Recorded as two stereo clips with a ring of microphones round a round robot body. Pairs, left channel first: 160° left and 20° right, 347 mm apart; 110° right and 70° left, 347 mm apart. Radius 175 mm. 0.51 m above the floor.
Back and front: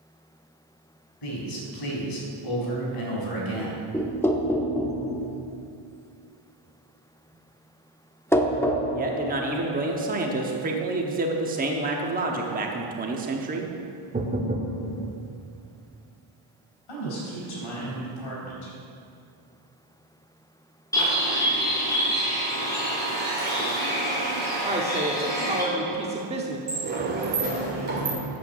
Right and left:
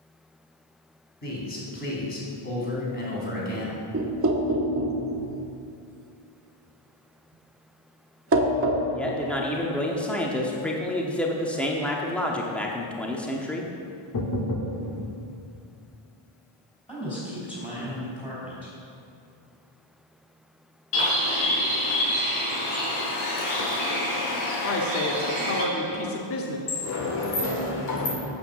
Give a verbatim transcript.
Please, please, over and over again. Yet did not even brilliant scientists frequently exhibit the same lack of logic back in the twentieth century? I'll just keep to my own apartment. I say it's a cowardly piece of business.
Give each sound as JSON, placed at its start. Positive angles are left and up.
{"t": 1.2, "sound": "a man speaking", "azimuth_deg": -175, "distance_m": 4.0}
{"t": 3.9, "sound": "knocking", "azimuth_deg": 80, "distance_m": 0.9}
{"t": 8.9, "sound": "a man speaking", "azimuth_deg": -30, "distance_m": 1.0}
{"t": 14.1, "sound": "knocking", "azimuth_deg": -85, "distance_m": 1.1}
{"t": 16.9, "sound": "a woman speaking", "azimuth_deg": 170, "distance_m": 4.0}
{"t": 20.9, "sound": "a bird", "azimuth_deg": -120, "distance_m": 3.5}
{"t": 24.6, "sound": "a woman speaking", "azimuth_deg": -85, "distance_m": 0.9}
{"t": 26.7, "sound": "a sliding door", "azimuth_deg": -80, "distance_m": 2.0}